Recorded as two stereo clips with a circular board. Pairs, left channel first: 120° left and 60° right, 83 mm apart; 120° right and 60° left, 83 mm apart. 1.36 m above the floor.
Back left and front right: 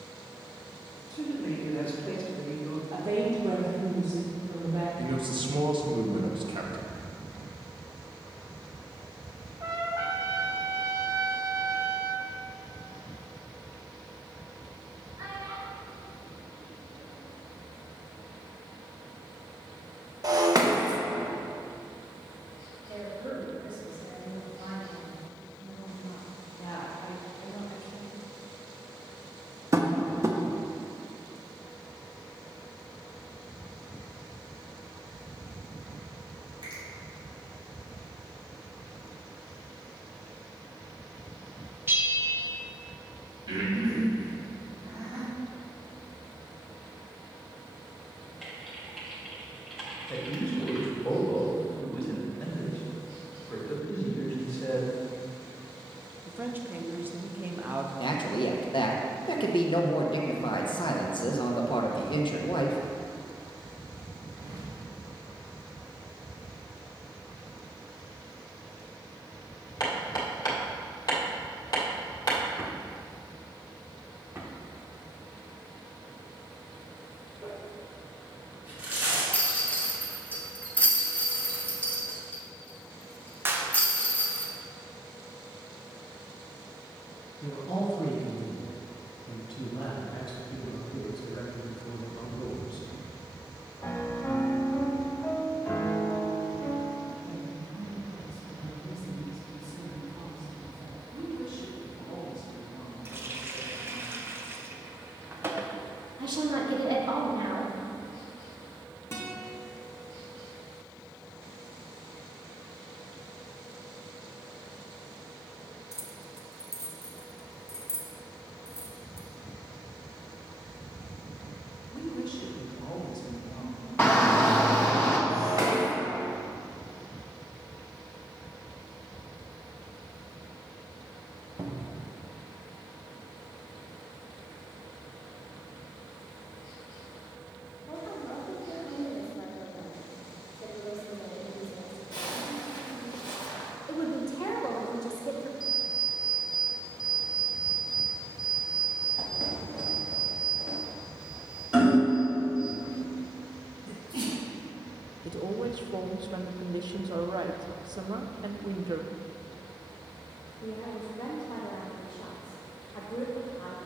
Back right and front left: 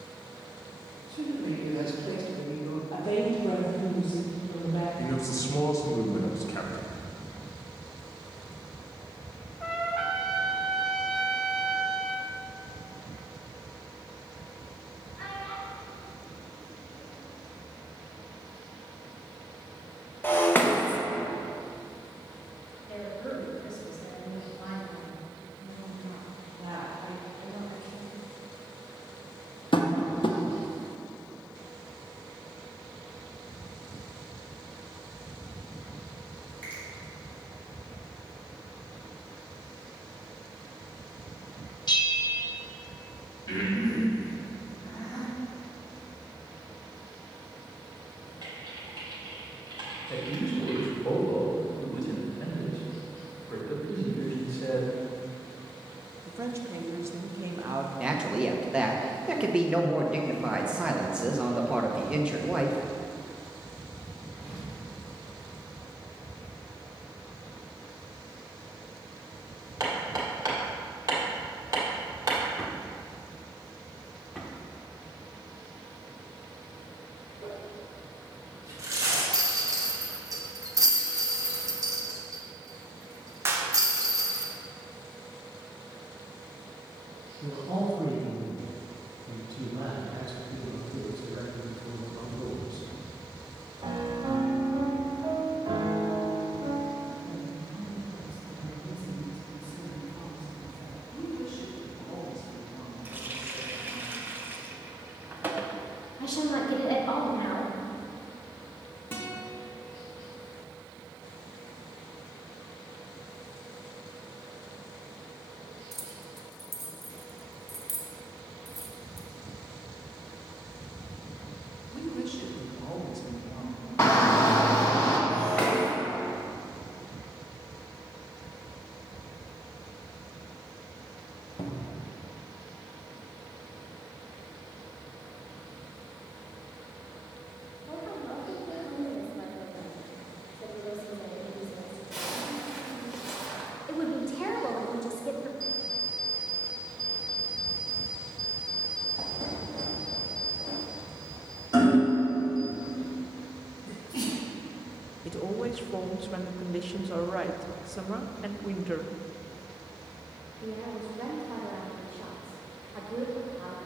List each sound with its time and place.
1.1 s a man speaking: 75° left, 2 m; by 2.8 s 20° left, 2 m
2.9 s a woman speaking: 95° right, 1.1 m
5.0 s a man speaking: 65° right, 1.0 m
9.6 s a trumpet: 30° right, 0.8 m
15.2 s a child speaking: 35° right, 1.4 m
20.2 s breaking glass: 60° right, 0.7 m
22.9 s a woman speaking: 40° right, 2.5 m
25.6 s a woman speaking: 85° left, 1.4 m
29.7 s tapping: 115° right, 0.6 m
36.6 s a finger snap: 50° right, 2.5 m
41.9 s a bell: 120° right, 0.8 m
43.5 s breathing: 80° right, 1.8 m
48.4 s typing on a keyboard: 30° left, 1.4 m
50.1 s a man speaking: straight behind, 1.4 m
56.3 s a woman speaking: 5° left, 0.7 m
58.0 s a man speaking: 140° left, 0.8 m
64.4 s a thud: 30° right, 1.8 m
69.8 s hammering: 90° left, 1.6 m
72.6 s a drawer: 40° right, 1.1 m
77.4 s crumpling: 10° left, 2.5 m
79.3 s a rattle: 60° left, 0.9 m
83.5 s a clap: straight ahead, 0.8 m
87.4 s a man speaking: 95° left, 1.8 m
93.8 s a piano: 65° left, 0.5 m
97.2 s a man speaking: 10° right, 2.5 m
101.1 s a woman speaking: 35° right, 2.5 m
103.0 s a running tap: 5° right, 0.6 m
106.2 s a woman speaking: 80° right, 1.1 m
109.1 s a guitar: 175° left, 0.9 m
115.9 s keys jangling: 150° left, 0.7 m
121.9 s a woman speaking: 155° left, 1.4 m
124.0 s a shout: 175° right, 0.7 m
125.3 s breaking glass: 50° right, 1.7 m
131.6 s a cupboard door: 105° right, 0.8 m
137.9 s a woman speaking: 175° left, 1.3 m
142.1 s a zipper: 150° left, 1.3 m
143.9 s a woman speaking: 160° left, 1.1 m
145.6 s an alarm clock: 25° left, 1.3 m
151.7 s hammering: 15° left, 2.5 m
153.9 s a sneeze: 80° right, 1.8 m
155.2 s a woman speaking: 30° right, 0.5 m
160.6 s a woman speaking: 120° left, 0.8 m